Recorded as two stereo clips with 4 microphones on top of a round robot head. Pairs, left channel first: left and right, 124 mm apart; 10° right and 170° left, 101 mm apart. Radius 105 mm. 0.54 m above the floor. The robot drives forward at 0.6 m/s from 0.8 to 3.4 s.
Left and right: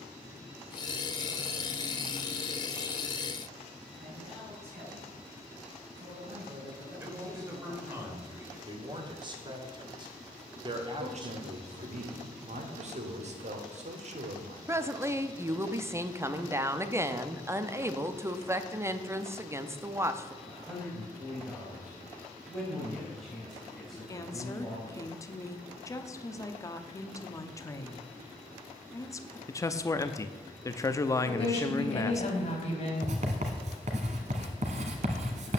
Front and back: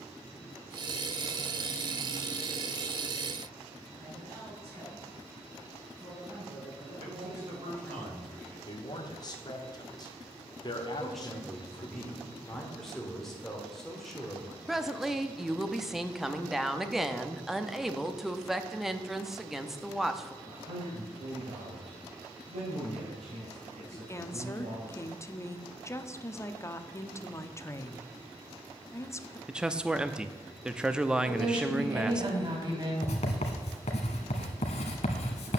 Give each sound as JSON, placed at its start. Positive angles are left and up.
{"t": 4.0, "sound": "a man speaking", "azimuth_deg": -125, "distance_m": 6.0}
{"t": 7.0, "sound": "a man speaking", "azimuth_deg": -160, "distance_m": 3.0}
{"t": 8.7, "sound": "a man speaking", "azimuth_deg": -50, "distance_m": 1.7}
{"t": 11.0, "sound": "a man speaking", "azimuth_deg": -100, "distance_m": 2.0}
{"t": 14.7, "sound": "a woman speaking", "azimuth_deg": -110, "distance_m": 0.8}
{"t": 20.4, "sound": "a man speaking", "azimuth_deg": 180, "distance_m": 3.0}
{"t": 23.9, "sound": "a woman speaking", "azimuth_deg": 35, "distance_m": 1.0}
{"t": 29.5, "sound": "a man speaking", "azimuth_deg": 100, "distance_m": 0.7}
{"t": 31.2, "sound": "a woman speaking", "azimuth_deg": 130, "distance_m": 4.0}
{"t": 33.0, "sound": "writing", "azimuth_deg": -45, "distance_m": 1.0}